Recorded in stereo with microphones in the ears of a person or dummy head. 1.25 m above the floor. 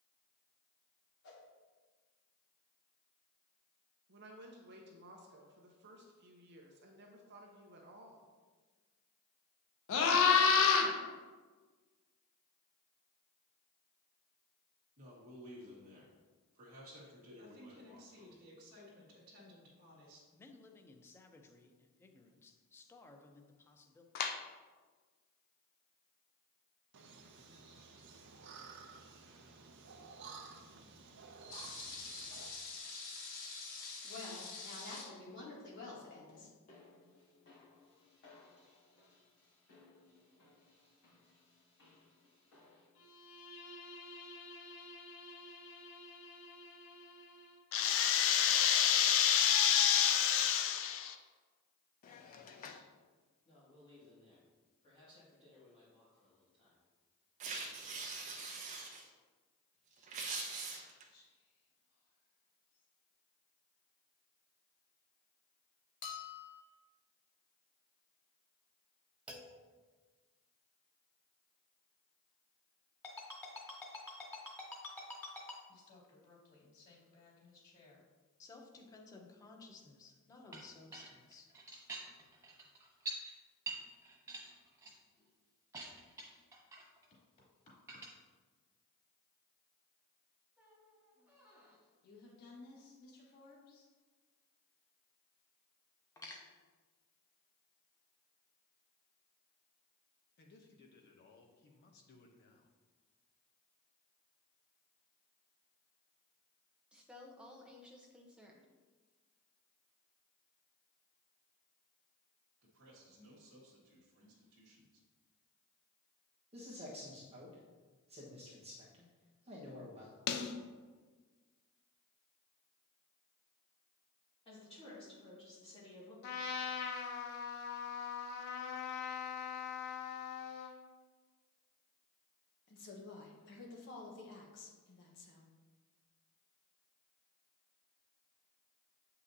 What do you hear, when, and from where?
1.2 s a whoosh: 70° left (ahead or behind), 1.8 m
4.1 s a woman speaking: 55° right (ahead or behind), 0.8 m
9.9 s a scream: 75° left (ahead or behind), 1.1 m
15.0 s a man speaking: 45° right (ahead or behind), 1.8 m
17.4 s a woman speaking: 50° right (ahead or behind), 1.9 m
20.3 s a man speaking: 15° left (ahead or behind), 0.7 m
24.1 s a clap: 50° left (ahead or behind), 0.5 m
26.9 s laughter: 65° right (ahead or behind), 0.7 m
31.5 s frying: 75° left (ahead or behind), 3 m
34.0 s a woman speaking: 50° left (ahead or behind), 2.5 m
36.7 s footsteps: 35° left (ahead or behind), 1.9 m; by 42.9 s 65° left (ahead or behind), 5.5 m
43.0 s a violin: 70° left (ahead or behind), 1.2 m
47.7 s a drill: 55° left (ahead or behind), 0.5 m
52.0 s a hiss: 40° left (ahead or behind), 0.5 m
53.5 s a man speaking: 25° left (ahead or behind), 2 m
57.4 s tearing paper: 35° right (ahead or behind), 0.6 m
61.1 s whispering: 85° left, 2.5 m
66.0 s a bell: 55° left (ahead or behind), 0.8 m
69.3 s a clunk: 5° right (ahead or behind), 0.7 m
73.0 s a ringtone: 15° left (ahead or behind), 1.5 m
75.7 s a woman speaking: 45° left (ahead or behind), 3 m
78.4 s a woman speaking: 20° left (ahead or behind), 0.9 m
80.5 s a clink: 15° right (ahead or behind), 1.1 m
87.1 s knocking: 40° left (ahead or behind), 3 m
90.6 s a squeak: 5° right (ahead or behind), 0.9 m
92.0 s a woman speaking: 55° left (ahead or behind), 1.5 m
96.2 s cutlery clinking: 15° left (ahead or behind), 0.6 m
100.4 s a man speaking: 50° left (ahead or behind), 0.9 m
106.9 s a woman speaking: 5° right (ahead or behind), 0.9 m
112.6 s a man speaking: 65° right (ahead or behind), 1.7 m
116.5 s a man speaking: 35° right (ahead or behind), 1.3 m
120.3 s a snare drum: 60° left (ahead or behind), 0.7 m
124.5 s a woman speaking: 25° left (ahead or behind), 3 m
126.2 s a trumpet: 55° left (ahead or behind), 0.7 m
132.7 s a woman speaking: 50° left (ahead or behind), 1.2 m